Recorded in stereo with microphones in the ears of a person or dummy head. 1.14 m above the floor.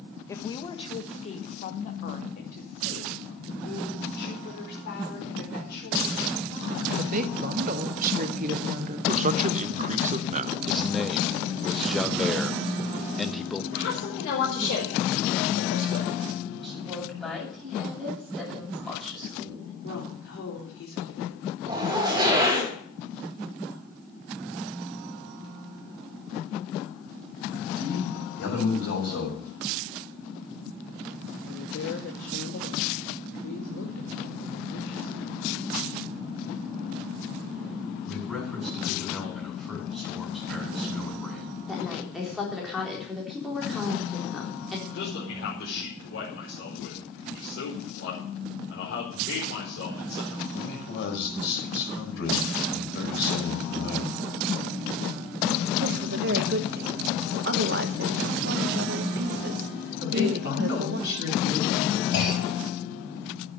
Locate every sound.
0.3 s a woman speaking: 20° left (ahead or behind), 1.3 m; by 6.9 s 70° left (ahead or behind), 6 m
7.0 s a woman speaking: 50° right (ahead or behind), 1.1 m
9.1 s a man speaking: 40° right (ahead or behind), 0.5 m
10.7 s a man speaking: centre (ahead or behind), 0.7 m
13.7 s a woman speaking: 70° left (ahead or behind), 5 m
16.6 s a woman speaking: 5° left (ahead or behind), 8.5 m
19.8 s a woman speaking: 80° left, 3 m
21.7 s a zipper: 30° right (ahead or behind), 1.8 m
27.8 s a man speaking: 70° left (ahead or behind), 7.5 m
31.4 s a woman speaking: 80° left, 1.8 m
38.0 s a man speaking: centre (ahead or behind), 7.5 m
41.7 s a woman speaking: 5° right (ahead or behind), 4 m
44.9 s a man speaking: 85° left, 4.5 m
50.5 s a man speaking: 70° left (ahead or behind), 4.5 m
55.8 s a woman speaking: 60° right (ahead or behind), 1.0 m
60.0 s a woman speaking: 75° left (ahead or behind), 8 m
62.1 s a clunk: 70° left (ahead or behind), 5 m